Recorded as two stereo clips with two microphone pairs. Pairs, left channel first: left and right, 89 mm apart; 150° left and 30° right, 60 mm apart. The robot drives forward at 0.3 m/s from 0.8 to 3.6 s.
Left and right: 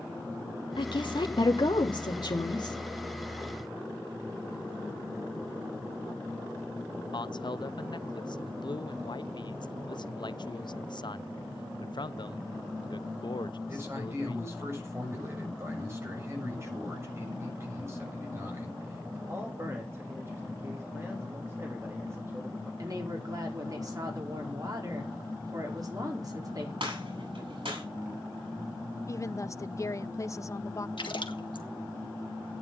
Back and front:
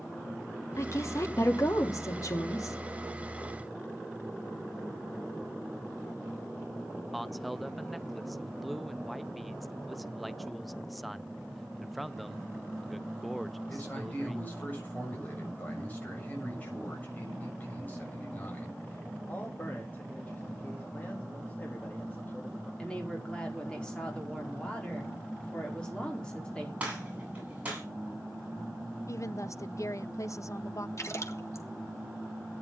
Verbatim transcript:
I guess I'd better go, said Jonas. Hans held up a necklace of blue and white beads that glistened like jewels in the sun, and from them hung a gorgeous This idea ring. was first formulated by Mister Henry George in eighteen seventy-nine. All current technology plans, almost everybody has some sort of... And they were glad when they saw the warm water, for it was long since they... Even thus did Gary in places on the Bach.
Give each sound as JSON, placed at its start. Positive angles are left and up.
{"t": 0.8, "sound": "a woman speaking", "azimuth_deg": 115, "distance_m": 2.5}
{"t": 7.1, "sound": "a man speaking", "azimuth_deg": 60, "distance_m": 0.6}
{"t": 13.7, "sound": "a man speaking", "azimuth_deg": -150, "distance_m": 7.0}
{"t": 19.3, "sound": "a man speaking", "azimuth_deg": -150, "distance_m": 3.5}
{"t": 22.8, "sound": "a woman speaking", "azimuth_deg": -135, "distance_m": 4.5}
{"t": 26.8, "sound": "a gunshot", "azimuth_deg": -100, "distance_m": 9.0}
{"t": 29.1, "sound": "a woman speaking", "azimuth_deg": 135, "distance_m": 0.6}
{"t": 31.0, "sound": "a splash", "azimuth_deg": 115, "distance_m": 1.8}